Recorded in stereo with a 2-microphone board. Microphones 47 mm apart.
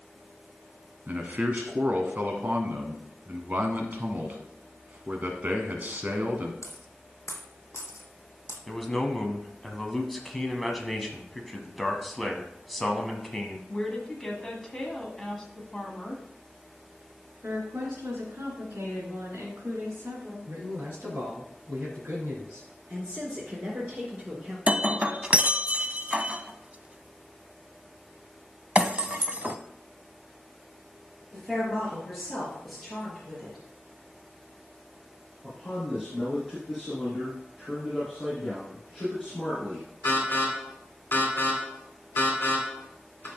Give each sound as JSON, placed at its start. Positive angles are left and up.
{"t": 1.1, "sound": "a man speaking", "side_deg": -40, "distance_m": 1.5}
{"t": 6.6, "sound": "a dropped coin", "side_deg": 90, "distance_m": 1.1}
{"t": 8.7, "sound": "a man speaking", "side_deg": 0, "distance_m": 1.3}
{"t": 13.7, "sound": "a woman speaking", "side_deg": 15, "distance_m": 1.5}
{"t": 17.4, "sound": "a woman speaking", "side_deg": -60, "distance_m": 2.5}
{"t": 20.5, "sound": "a man speaking", "side_deg": -65, "distance_m": 3.0}
{"t": 22.9, "sound": "a man speaking", "side_deg": -35, "distance_m": 3.5}
{"t": 24.7, "sound": "breaking glass", "side_deg": -30, "distance_m": 0.5}
{"t": 31.3, "sound": "a woman speaking", "side_deg": 0, "distance_m": 4.0}
{"t": 35.4, "sound": "a man speaking", "side_deg": 10, "distance_m": 3.5}
{"t": 40.0, "sound": "an alarm", "side_deg": 40, "distance_m": 3.0}